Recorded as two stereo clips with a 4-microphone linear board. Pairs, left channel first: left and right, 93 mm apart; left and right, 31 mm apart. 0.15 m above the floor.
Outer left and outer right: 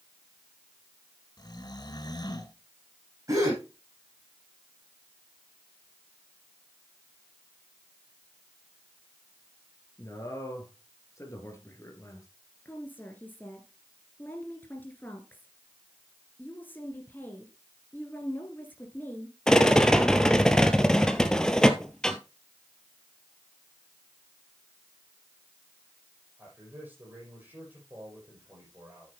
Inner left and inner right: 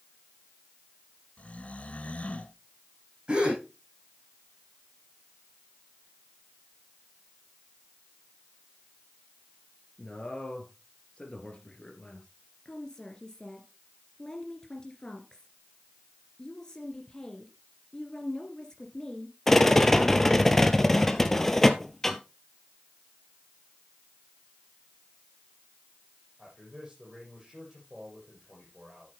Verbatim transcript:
No, said the horse breaker at last. Come, sir, he said, lend me twenty francs. You will soon be paid. You run no risk with me. After this, the rain was sure to fall within twenty-four hours.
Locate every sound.
1.4 s snoring: 45° left (ahead or behind), 1.1 m
3.3 s a gasp: 35° right (ahead or behind), 7 m
10.0 s a man speaking: 30° left (ahead or behind), 3 m
12.7 s a woman speaking: 20° left (ahead or behind), 2.0 m
19.5 s a rattle: 10° left (ahead or behind), 0.8 m
26.4 s a man speaking: 20° right (ahead or behind), 6.5 m